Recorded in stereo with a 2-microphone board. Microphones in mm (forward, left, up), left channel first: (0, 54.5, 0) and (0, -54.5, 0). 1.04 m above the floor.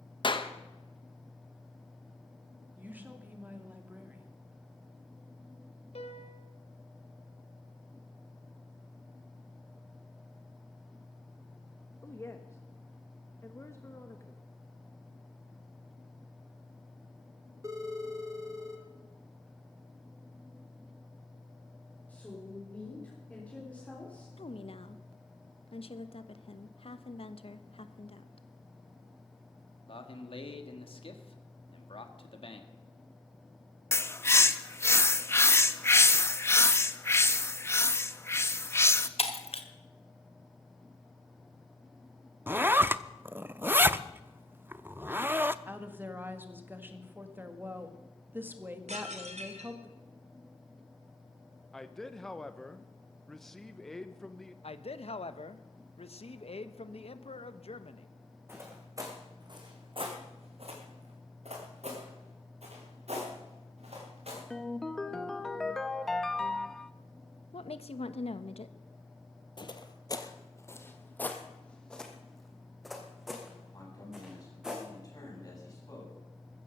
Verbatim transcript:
You shall be my librarian. Oh, yes. And where's Veronica? So we mean to enter this house? Tell me now. And she looked up at him, half inventor, half in doubt. Saw him laid in the skiff and brought to the bank. Out of their eyes was gushing forth their woe. This way, that way, they helped. I did, however, receive aid from the... I did, however, receive aid from the Emperor of Germany. What makes you want to know, midget?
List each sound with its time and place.
0.2 s a clap: 50° left (ahead or behind), 1.1 m
2.8 s a woman speaking: 15° right (ahead or behind), 2.5 m
6.0 s a piano: 65° left (ahead or behind), 1.8 m
12.0 s a woman speaking: 25° left (ahead or behind), 1.0 m
17.6 s a phone ringing: 30° right (ahead or behind), 2.5 m
22.1 s a woman speaking: 15° left (ahead or behind), 3.5 m
24.4 s a woman speaking: 60° left (ahead or behind), 1.0 m
29.9 s a man speaking: 55° left (ahead or behind), 1.6 m
33.9 s a bird: 20° left (ahead or behind), 0.7 m
39.2 s breaking glass: 60° left (ahead or behind), 1.5 m
42.5 s a zipper: 20° right (ahead or behind), 0.5 m
45.7 s a woman speaking: 20° right (ahead or behind), 1.8 m
48.9 s dishes clattering: 90° right, 2 m
51.7 s a man speaking: 5° left (ahead or behind), 0.8 m
54.6 s a man speaking: 65° left (ahead or behind), 0.8 m
58.5 s footsteps: 20° right (ahead or behind), 4 m; by 64.4 s 65° right (ahead or behind), 7.5 m
64.5 s a ringtone: 5° left (ahead or behind), 0.8 m
67.5 s a woman speaking: 65° left (ahead or behind), 0.9 m
69.6 s footsteps: 40° left (ahead or behind), 1.3 m; by 74.7 s 5° right (ahead or behind), 4.5 m
73.7 s a man speaking: 35° left (ahead or behind), 9 m